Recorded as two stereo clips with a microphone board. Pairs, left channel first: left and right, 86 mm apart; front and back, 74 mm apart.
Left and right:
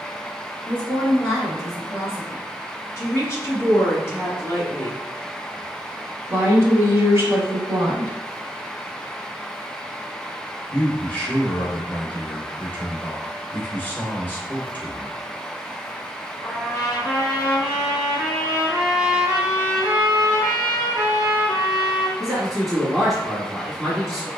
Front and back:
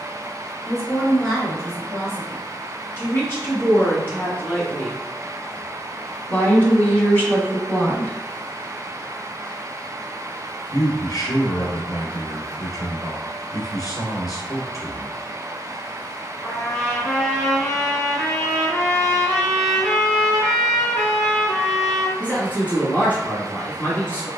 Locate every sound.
0.7 s a woman speaking: 55° left, 1.5 m; by 2.4 s 35° left, 2.5 m
3.0 s a woman speaking: 50° left, 1.9 m
6.3 s a woman speaking: 50° right, 1.3 m
10.7 s a man speaking: 25° left, 2.0 m
16.4 s a trumpet: 50° left, 2.0 m
22.2 s a man speaking: 5° right, 1.3 m